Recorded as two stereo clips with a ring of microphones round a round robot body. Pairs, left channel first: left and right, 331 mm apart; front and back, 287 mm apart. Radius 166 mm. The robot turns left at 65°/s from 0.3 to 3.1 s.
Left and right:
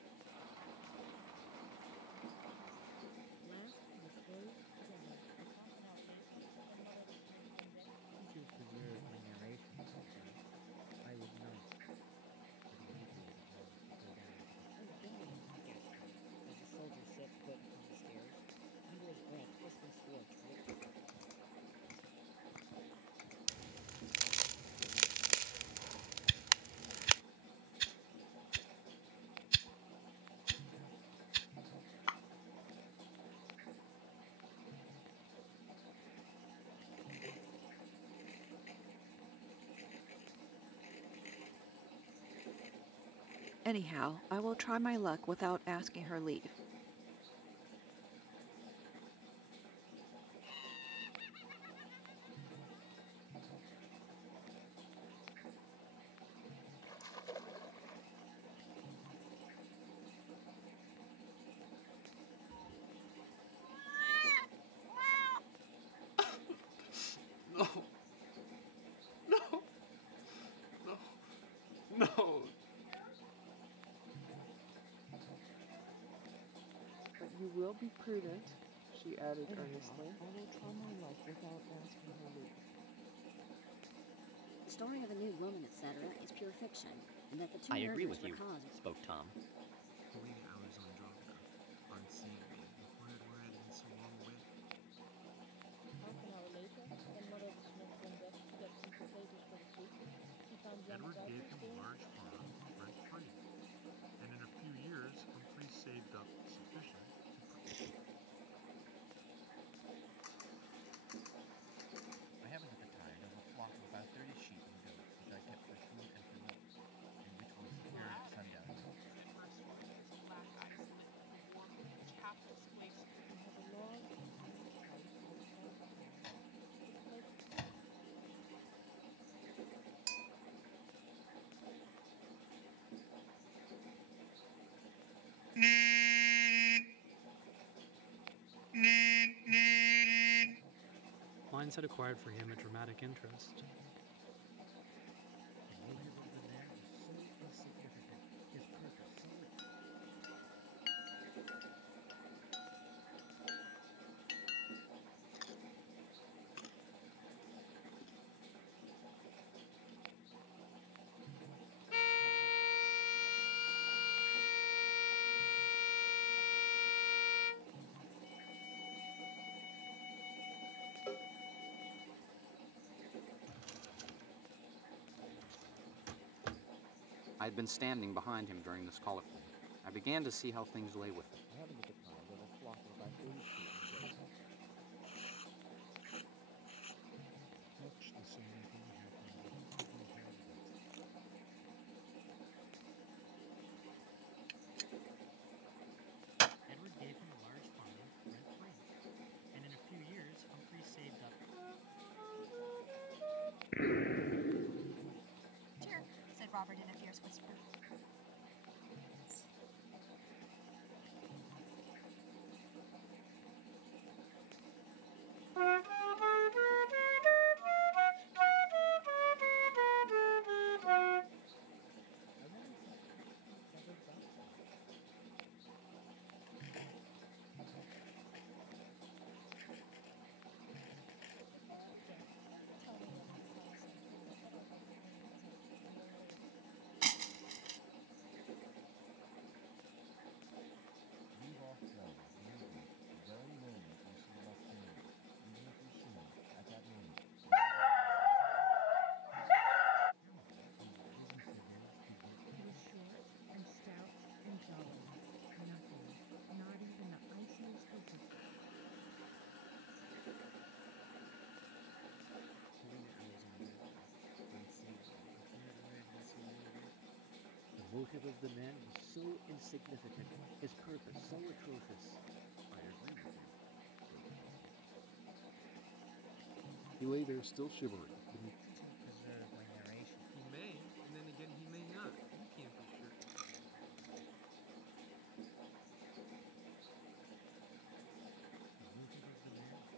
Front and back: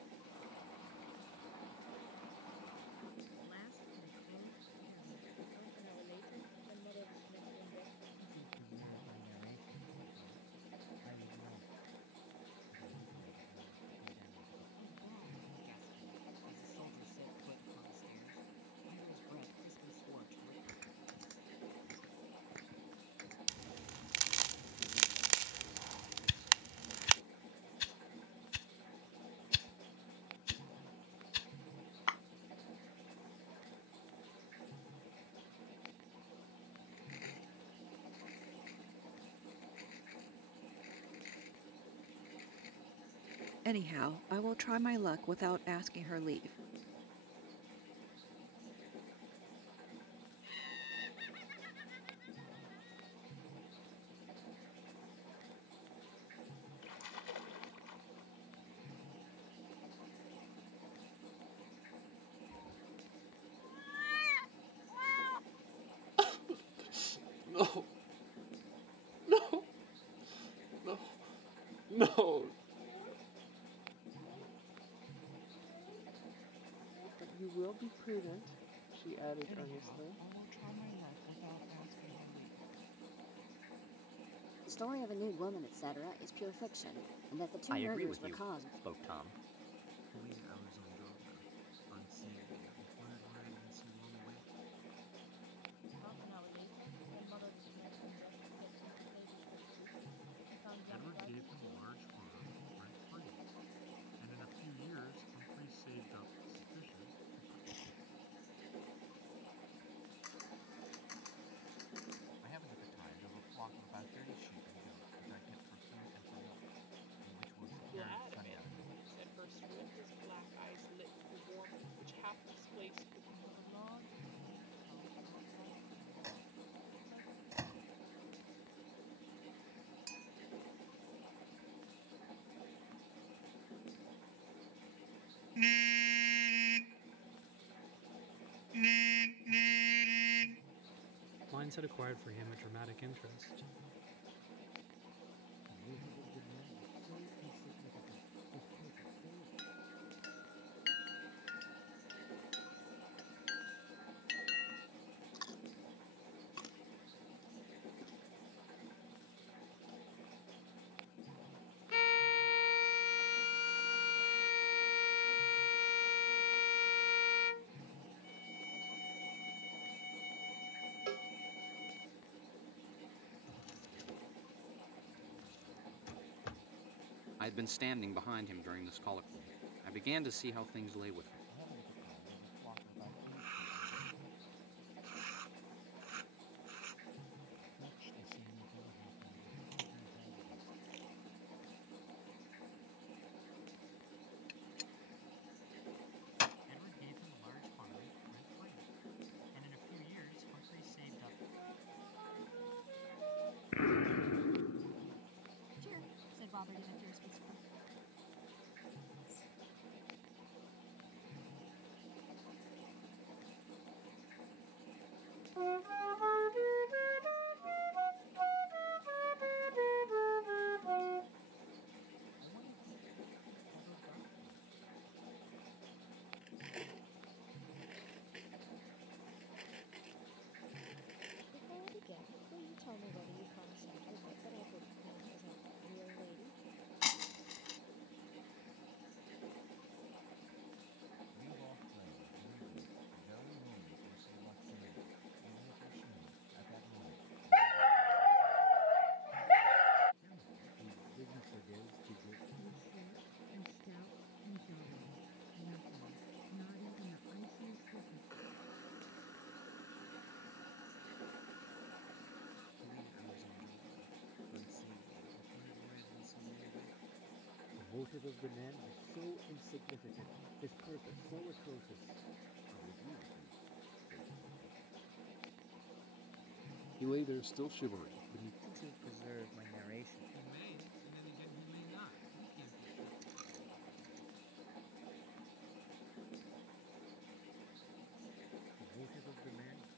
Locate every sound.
3.3 s a woman speaking: 15° left
5.6 s a woman speaking: 55° left
8.2 s a man speaking: 30° right
14.8 s a man speaking: 20° left
20.6 s a pop: 130° left
23.5 s a crack: 155° right
26.3 s a whoosh: 35° right
32.1 s a clap: 40° left
36.9 s cutlery clinking: 20° left
43.6 s a woman speaking: 175° right
50.4 s laughter: 45° left
56.8 s a splash: 10° left
62.5 s a cat meowing: 40° right
66.2 s crying: 110° left
72.8 s a child speaking: 70° left
77.2 s a woman speaking: 40° right
79.5 s a woman speaking: 10° left
84.7 s a woman speaking: 70° left
87.7 s a man speaking: 110° right
90.1 s a man speaking: 130° right
96.0 s a woman speaking: 15° left
100.9 s a man speaking: 45° right
107.7 s tearing paper: 30° right
110.2 s a camera shutter: 40° left
112.4 s a man speaking: 25° right
117.9 s a woman speaking: 115° left
123.3 s a woman speaking: 15° left
126.2 s a microwave: 100° left
130.1 s a bell: 115° right
135.6 s a car horn: 130° right
141.5 s a man speaking: 130° right
145.7 s a man speaking: 75° right
149.6 s a chime: 50° left
155.3 s chewing: 65° left
161.9 s a violin: 40° left
168.2 s a violin: 60° left
171.1 s a cowbell: 175° left
173.5 s a drawer: 45° right
177.4 s a man speaking: 165° right
181.5 s a man speaking: 10° right
183.3 s tearing paper: 160° left
187.8 s a man speaking: 35° right
189.7 s crushing: 170° right
194.5 s a gunshot: 40° right
196.7 s a man speaking: 25° right
201.5 s a flute: 175° right
203.7 s an explosion: 25° left
205.8 s a woman speaking: 105° right
209.3 s a bird: 60° right
215.6 s a flute: 100° right
222.4 s a man speaking: 25° left
226.4 s cutlery clinking: 95° left
231.5 s a woman speaking: 75° left
237.0 s breaking glass: 20° right
241.3 s a man speaking: 165° right
247.5 s a dog barking: 65° left
250.2 s a man speaking: 60° left
252.6 s a woman speaking: 60° right
258.3 s a blender: 80° left
262.8 s a man speaking: 30° left
267.8 s a man speaking: 75° right
272.7 s a man speaking: 80° right
277.0 s a man speaking: 40° left
278.6 s a man speaking: 100° left
280.3 s a man speaking: straight ahead
283.2 s a dropped coin: 130° right
288.8 s a man speaking: 50° left